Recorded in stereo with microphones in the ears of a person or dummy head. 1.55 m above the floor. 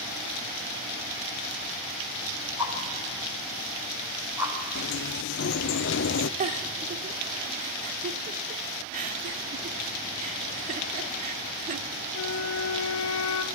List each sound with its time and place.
2.6 s a whoosh: 15° right (ahead or behind), 9.5 m
4.8 s a sliding door: 65° left (ahead or behind), 0.7 m
6.4 s a giggle: 45° right (ahead or behind), 1.6 m
12.1 s a flute: 75° left (ahead or behind), 1.3 m